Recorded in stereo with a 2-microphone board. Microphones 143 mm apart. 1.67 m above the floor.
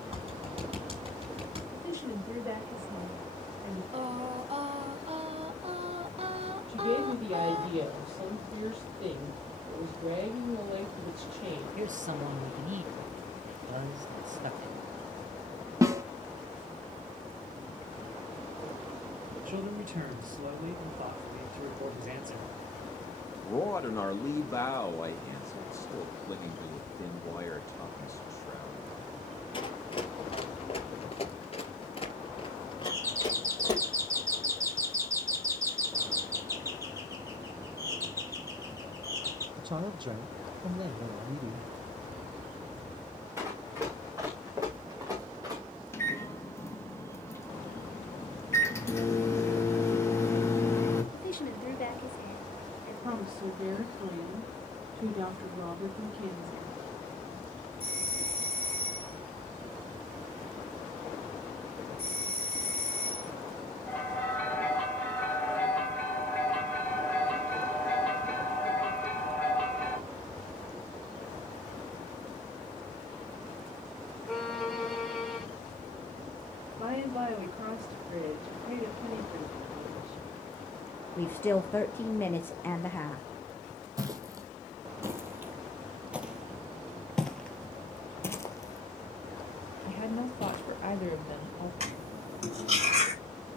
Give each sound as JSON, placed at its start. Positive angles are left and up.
{"t": 0.1, "sound": "a clap", "side_deg": -40, "distance_m": 7.5}
{"t": 1.7, "sound": "a woman speaking", "side_deg": -20, "distance_m": 6.0}
{"t": 3.9, "sound": "singing", "side_deg": -45, "distance_m": 0.9}
{"t": 6.7, "sound": "a woman speaking", "side_deg": -45, "distance_m": 4.0}
{"t": 11.8, "sound": "a man speaking", "side_deg": -60, "distance_m": 1.1}
{"t": 15.8, "sound": "a snare drum", "side_deg": -25, "distance_m": 0.9}
{"t": 19.4, "sound": "a man speaking", "side_deg": -70, "distance_m": 1.8}
{"t": 23.4, "sound": "a man speaking", "side_deg": 20, "distance_m": 1.0}
{"t": 29.5, "sound": "running footsteps", "side_deg": 35, "distance_m": 2.5}
{"t": 32.8, "sound": "a doorbell", "side_deg": -20, "distance_m": 6.5}
{"t": 39.6, "sound": "a man speaking", "side_deg": -35, "distance_m": 0.5}
{"t": 43.4, "sound": "running footsteps", "side_deg": -20, "distance_m": 7.0}
{"t": 45.9, "sound": "a microwave", "side_deg": 20, "distance_m": 1.7}
{"t": 51.1, "sound": "a woman speaking", "side_deg": 75, "distance_m": 1.8}
{"t": 53.0, "sound": "a woman speaking", "side_deg": -40, "distance_m": 3.0}
{"t": 57.8, "sound": "a doorbell", "side_deg": -40, "distance_m": 4.0}
{"t": 63.9, "sound": "a bell", "side_deg": 5, "distance_m": 6.0}
{"t": 74.3, "sound": "a violin", "side_deg": 0, "distance_m": 3.5}
{"t": 76.8, "sound": "a woman speaking", "side_deg": -45, "distance_m": 3.0}
{"t": 81.2, "sound": "a woman speaking", "side_deg": 15, "distance_m": 0.7}
{"t": 84.0, "sound": "footsteps", "side_deg": -25, "distance_m": 2.5}
{"t": 89.8, "sound": "a woman speaking", "side_deg": 60, "distance_m": 1.5}
{"t": 91.8, "sound": "cutlery clinking", "side_deg": -50, "distance_m": 4.0}